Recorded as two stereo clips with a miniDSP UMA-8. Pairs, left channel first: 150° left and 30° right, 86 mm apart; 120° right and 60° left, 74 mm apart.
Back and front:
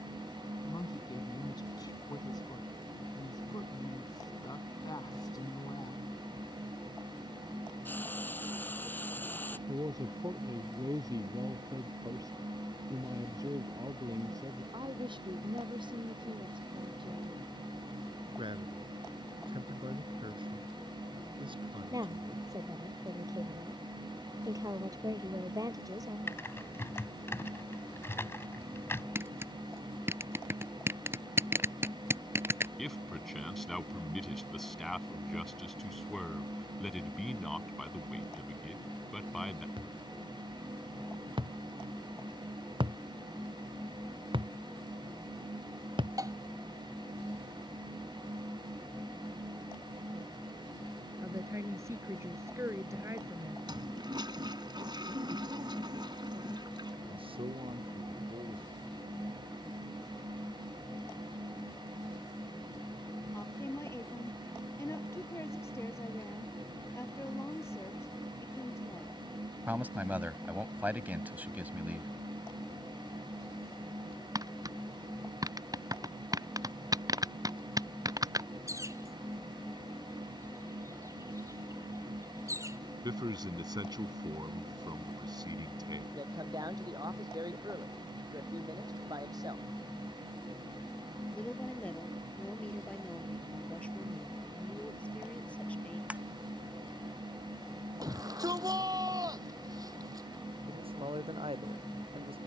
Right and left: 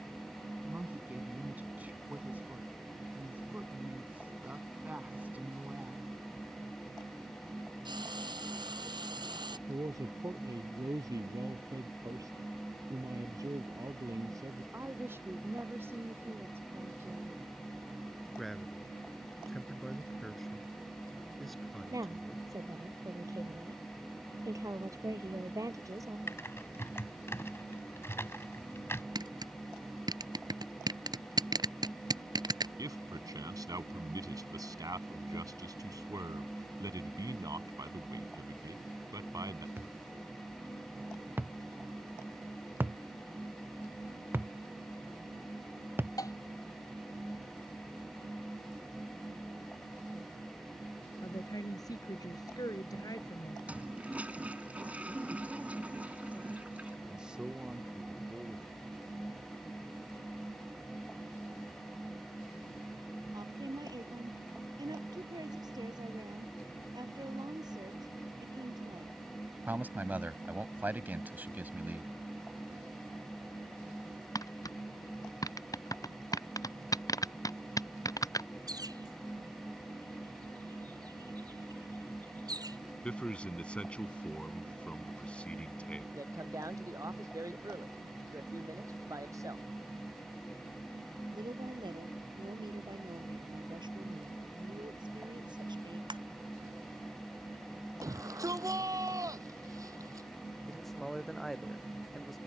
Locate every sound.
0.6 s a woman speaking: 125° left
7.8 s frying: 80° left
9.7 s a man speaking: 15° left
14.7 s a woman speaking: straight ahead
18.4 s a man speaking: 30° right
21.9 s a woman speaking: 15° left
26.3 s typing on a keyboard: 160° right
29.1 s tapping: 35° left
32.8 s a man speaking: 65° left
39.8 s a thud: 5° right
46.2 s dishes clattering: 80° right
51.2 s a woman speaking: 85° right
53.7 s a toilet flushing: 10° right
57.1 s a man speaking: 20° right
63.3 s a woman speaking: 90° left
69.7 s a man speaking: 20° left
74.3 s tapping: 80° right
78.7 s a bird: 25° left
83.0 s a man speaking: 50° right
86.2 s a man speaking: 15° left
91.3 s a woman speaking: 75° left
96.1 s a ringtone: 45° left
98.0 s a shout: 15° left
100.7 s a man speaking: 30° right